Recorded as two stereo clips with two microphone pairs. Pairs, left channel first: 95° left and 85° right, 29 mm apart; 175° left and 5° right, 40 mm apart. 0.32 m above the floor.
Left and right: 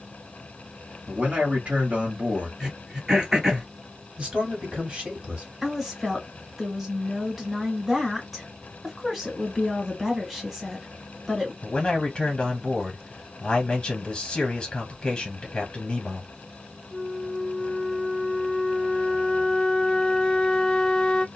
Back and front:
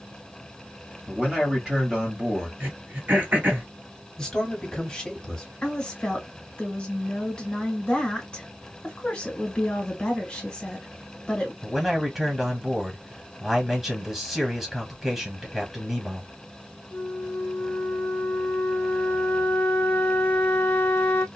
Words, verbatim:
When I returned on board, the storm had become shapeless. Alice felt there was no denying that. Of course it would be all the better, she said. But it... When I returned on board, I mentioned this serious complication to Captain Nemo.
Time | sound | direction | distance
1.1 | a man speaking | 75° right | 1.3 m
2.6 | throat clearing | 20° right | 2.5 m
4.2 | a man speaking | 115° right | 1.6 m
5.6 | a woman speaking | 170° right | 1.5 m
11.6 | a man speaking | 60° left | 1.1 m
16.9 | a flute | 155° left | 0.7 m